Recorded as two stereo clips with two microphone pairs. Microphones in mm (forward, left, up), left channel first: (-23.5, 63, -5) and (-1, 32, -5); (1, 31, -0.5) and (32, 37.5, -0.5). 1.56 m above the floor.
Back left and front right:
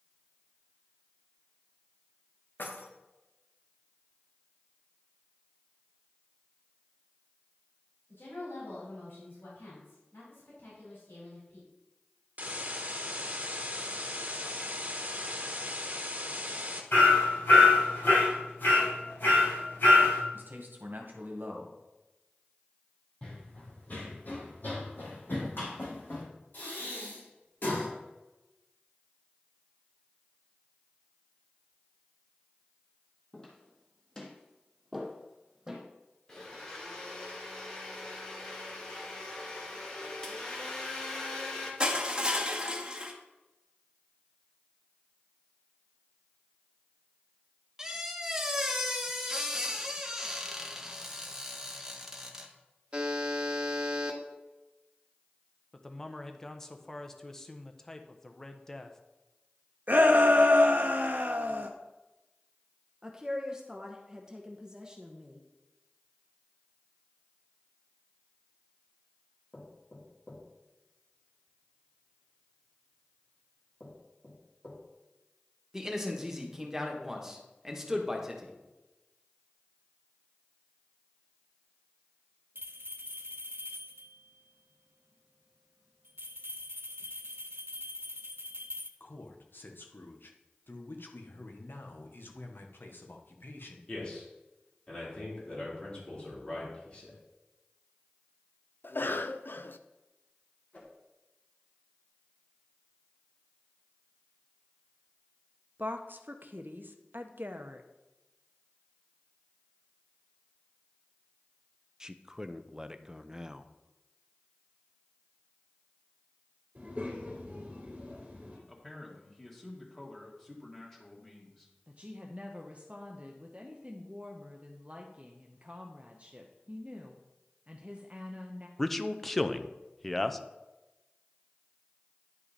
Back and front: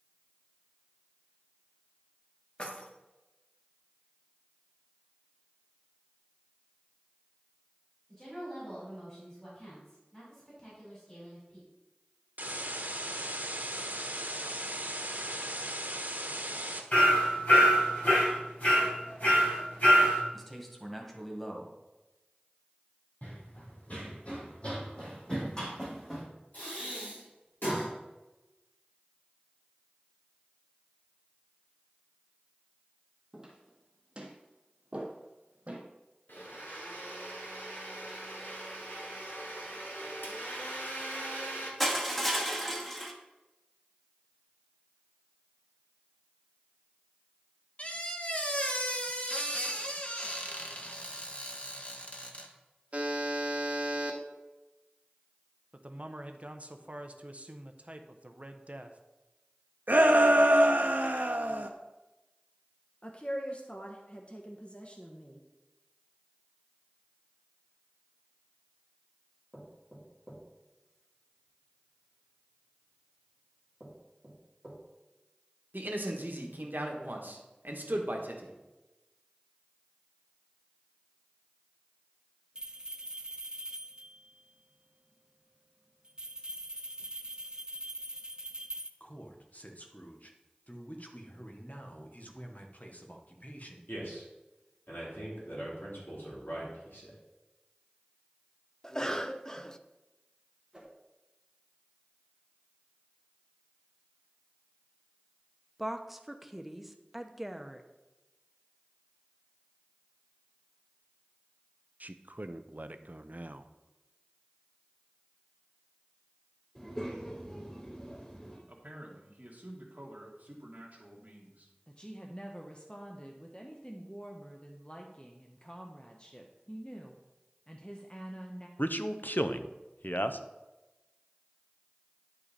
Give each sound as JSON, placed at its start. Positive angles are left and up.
{"t": 2.6, "sound": "keys jangling", "azimuth_deg": 135, "distance_m": 1.1}
{"t": 8.1, "sound": "a woman speaking", "azimuth_deg": 115, "distance_m": 4.5}
{"t": 12.4, "sound": "a hiss", "azimuth_deg": -10, "distance_m": 1.1}
{"t": 16.9, "sound": "hammering", "azimuth_deg": 145, "distance_m": 5.0}
{"t": 20.3, "sound": "a man speaking", "azimuth_deg": -85, "distance_m": 1.7}
{"t": 23.2, "sound": "running footsteps", "azimuth_deg": 175, "distance_m": 2.5}
{"t": 26.5, "sound": "breathing", "azimuth_deg": 160, "distance_m": 5.0}
{"t": 33.3, "sound": "footsteps", "azimuth_deg": 75, "distance_m": 2.0}
{"t": 36.3, "sound": "a blender", "azimuth_deg": -165, "distance_m": 2.0}
{"t": 41.8, "sound": "crushing", "azimuth_deg": -85, "distance_m": 1.0}
{"t": 47.8, "sound": "a squeak", "azimuth_deg": -130, "distance_m": 1.0}
{"t": 52.9, "sound": "a buzzer", "azimuth_deg": -5, "distance_m": 1.2}
{"t": 55.7, "sound": "a man speaking", "azimuth_deg": 50, "distance_m": 0.8}
{"t": 59.9, "sound": "a shout", "azimuth_deg": -10, "distance_m": 0.7}
{"t": 63.0, "sound": "a woman speaking", "azimuth_deg": -125, "distance_m": 0.9}
{"t": 69.5, "sound": "knocking", "azimuth_deg": 85, "distance_m": 2.5}
{"t": 75.7, "sound": "a man speaking", "azimuth_deg": 25, "distance_m": 1.4}
{"t": 82.5, "sound": "a bell", "azimuth_deg": -55, "distance_m": 0.5}
{"t": 89.0, "sound": "a man speaking", "azimuth_deg": 145, "distance_m": 1.2}
{"t": 93.9, "sound": "a man speaking", "azimuth_deg": -175, "distance_m": 3.5}
{"t": 98.8, "sound": "a cough", "azimuth_deg": 115, "distance_m": 0.6}
{"t": 100.7, "sound": "a whoosh", "azimuth_deg": 80, "distance_m": 1.9}
{"t": 105.8, "sound": "a woman speaking", "azimuth_deg": -75, "distance_m": 0.7}
{"t": 112.0, "sound": "a man speaking", "azimuth_deg": 25, "distance_m": 0.5}
{"t": 116.8, "sound": "a child speaking", "azimuth_deg": -95, "distance_m": 2.5}
{"t": 118.7, "sound": "a man speaking", "azimuth_deg": 45, "distance_m": 2.0}
{"t": 121.9, "sound": "a woman speaking", "azimuth_deg": -110, "distance_m": 0.7}
{"t": 128.8, "sound": "a man speaking", "azimuth_deg": -155, "distance_m": 0.5}